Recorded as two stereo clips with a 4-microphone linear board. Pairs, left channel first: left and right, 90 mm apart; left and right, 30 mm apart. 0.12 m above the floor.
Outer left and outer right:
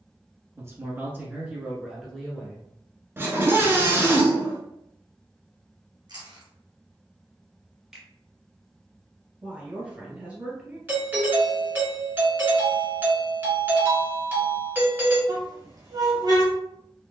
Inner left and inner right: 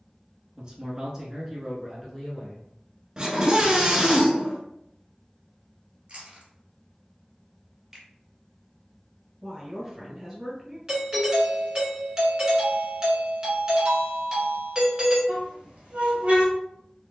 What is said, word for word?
Once more mounting her, he rode rapidly away. Why, your friend has worked me.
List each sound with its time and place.
0.6 s a man speaking: 30° right (ahead or behind), 1.2 m; by 2.6 s 10° left (ahead or behind), 1.3 m
3.2 s a scream: 25° right (ahead or behind), 1.2 m
6.1 s chewing: 45° right (ahead or behind), 2.0 m
7.9 s a finger snap: 5° right (ahead or behind), 1.5 m
9.4 s a woman speaking: 10° right (ahead or behind), 1.3 m
10.9 s a doorbell: 20° right (ahead or behind), 1.6 m
15.3 s a squeak: 45° right (ahead or behind), 1.4 m